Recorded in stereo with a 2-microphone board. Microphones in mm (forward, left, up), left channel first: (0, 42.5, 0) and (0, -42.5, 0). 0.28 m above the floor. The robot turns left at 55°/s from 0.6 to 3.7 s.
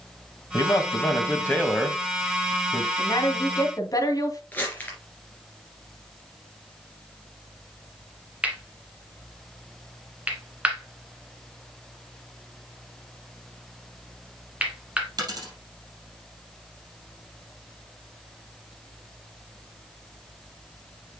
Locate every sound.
0.5 s a man speaking: 75° left, 1.5 m; by 2.9 s 50° right, 1.5 m
3.0 s a woman speaking: 95° left, 1.9 m; by 4.4 s 55° left, 1.9 m
4.5 s crumpling: 20° left (ahead or behind), 3 m
8.4 s cutlery clinking: 15° right (ahead or behind), 1.6 m
15.2 s a dropped coin: 50° right (ahead or behind), 3.5 m